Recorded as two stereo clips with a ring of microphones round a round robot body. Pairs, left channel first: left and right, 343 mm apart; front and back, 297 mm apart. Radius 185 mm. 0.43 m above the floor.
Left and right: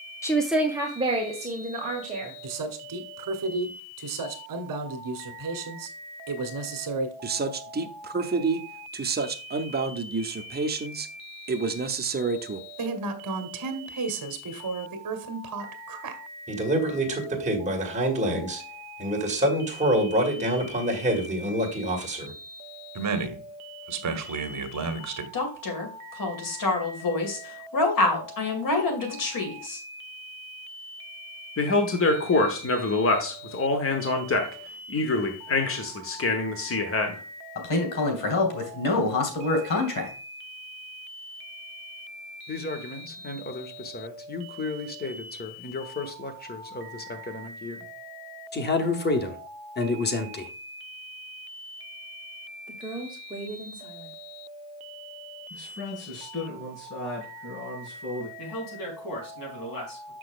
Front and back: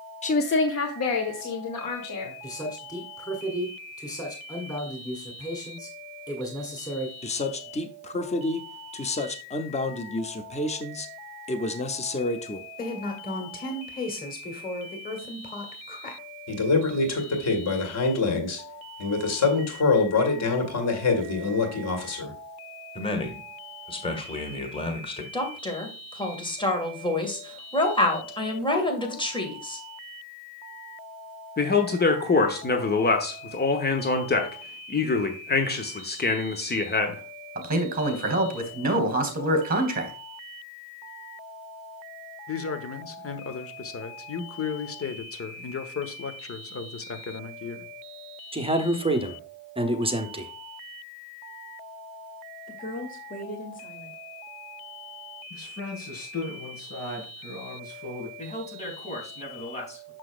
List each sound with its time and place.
0.2 s a woman speaking: 20° left, 0.7 m; by 2.3 s 25° right, 2 m
2.4 s a man speaking: 80° right, 1.9 m
7.2 s a man speaking: 50° right, 0.9 m
12.8 s a woman speaking: 60° right, 1.8 m
16.5 s a man speaking: 25° right, 2 m
22.9 s a man speaking: 70° right, 1.5 m
25.3 s a woman speaking: 75° left, 2.5 m
31.6 s a man speaking: 50° left, 1.1 m
37.5 s a man speaking: 120° left, 3 m
42.5 s a man speaking: 30° left, 1.3 m
48.5 s a man speaking: 120° left, 1.2 m
52.7 s a woman speaking: 25° right, 1.4 m
55.5 s a man speaking: 45° left, 5 m
58.4 s a man speaking: 65° left, 4 m